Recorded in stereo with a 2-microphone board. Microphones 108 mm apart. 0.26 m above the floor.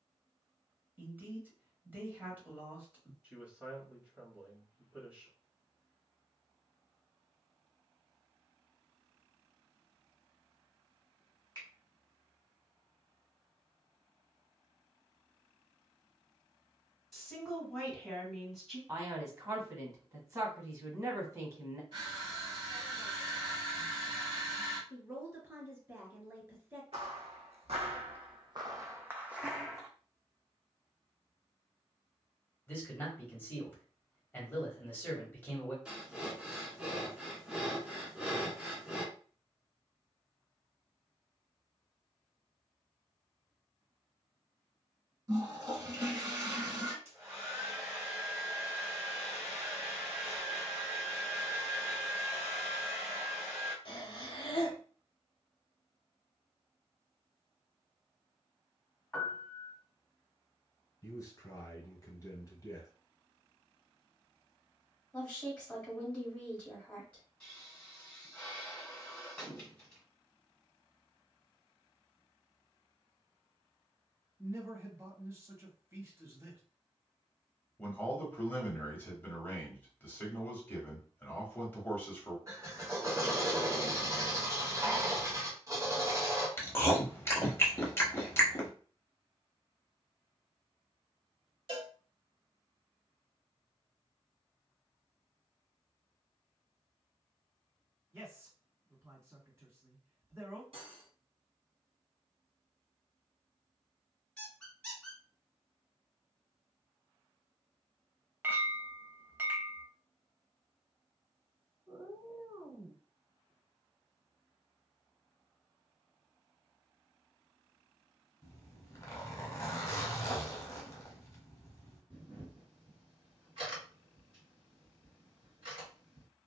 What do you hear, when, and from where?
1.0 s a man speaking: 20° right (ahead or behind), 1.1 m
3.2 s a man speaking: 10° right (ahead or behind), 1.0 m
11.6 s a finger snap: 45° right (ahead or behind), 1.6 m
17.1 s a woman speaking: centre (ahead or behind), 1.8 m
18.9 s a man speaking: 30° right (ahead or behind), 1.3 m
21.9 s crushing: 50° right (ahead or behind), 1.2 m
24.9 s a woman speaking: 25° right (ahead or behind), 1.5 m
26.9 s footsteps: 70° right (ahead or behind), 1.0 m; by 29.9 s centre (ahead or behind), 1.0 m
32.7 s a man speaking: 15° left (ahead or behind), 1.2 m
35.9 s breathing: 10° right (ahead or behind), 1.0 m
45.3 s a toilet flushing: 35° right (ahead or behind), 0.8 m
47.0 s a hair dryer: 25° right (ahead or behind), 1.1 m
53.9 s breathing: 50° left (ahead or behind), 0.6 m
59.1 s a piano: 15° left (ahead or behind), 1.3 m
61.0 s a man speaking: 35° left (ahead or behind), 1.2 m
65.1 s a woman speaking: 10° left (ahead or behind), 1.5 m
67.4 s a pop: 10° left (ahead or behind), 1.5 m
74.4 s a man speaking: 25° right (ahead or behind), 1.1 m
77.8 s a man speaking: 15° left (ahead or behind), 1.1 m
82.5 s a drill: 30° right (ahead or behind), 1.6 m
86.6 s chewing: 25° left (ahead or behind), 0.7 m
91.7 s a cowbell: 55° right (ahead or behind), 0.7 m
98.1 s a man speaking: 30° right (ahead or behind), 1.9 m
100.7 s cutlery clinking: 60° right (ahead or behind), 1.7 m
104.4 s a squeak: 10° left (ahead or behind), 1.1 m
108.4 s a clink: 20° right (ahead or behind), 0.6 m
111.9 s a cat meowing: 45° right (ahead or behind), 1.4 m
118.4 s a zipper: 30° left (ahead or behind), 1.0 m
122.1 s a camera shutter: 50° right (ahead or behind), 1.9 m